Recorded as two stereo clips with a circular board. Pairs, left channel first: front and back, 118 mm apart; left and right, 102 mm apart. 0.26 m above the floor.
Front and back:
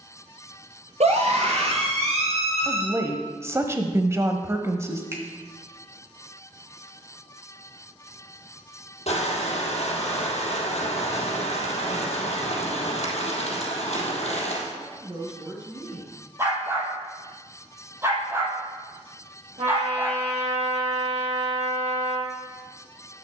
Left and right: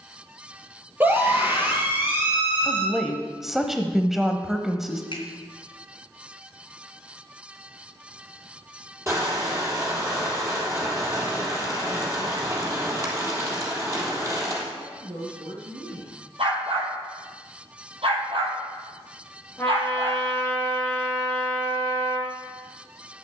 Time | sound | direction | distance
1.0 | a scream | 160° right | 4 m
2.6 | a woman speaking | 170° right | 1.0 m
5.1 | a finger snap | 115° left | 2.5 m
9.1 | crushing | 25° right | 3.5 m
14.7 | a woman speaking | 105° right | 4 m
16.4 | a dog barking | 110° right | 3.5 m
19.6 | a trumpet | 165° left | 5 m